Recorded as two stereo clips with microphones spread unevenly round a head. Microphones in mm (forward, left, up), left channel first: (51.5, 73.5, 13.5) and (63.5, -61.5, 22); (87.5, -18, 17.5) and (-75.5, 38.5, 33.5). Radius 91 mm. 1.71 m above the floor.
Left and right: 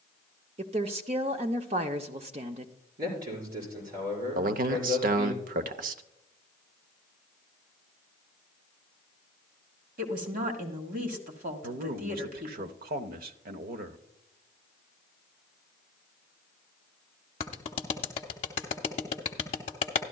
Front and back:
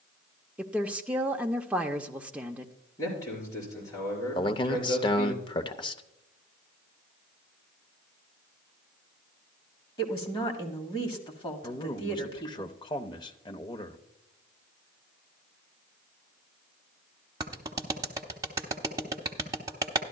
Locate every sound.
0.6 s a woman speaking: 120° right, 0.5 m
3.0 s a man speaking: 90° right, 5 m
4.3 s a man speaking: 85° right, 0.6 m
10.0 s a woman speaking: 85° right, 1.5 m
11.6 s a man speaking: 85° right, 0.6 m
17.4 s a clap: 105° left, 0.8 m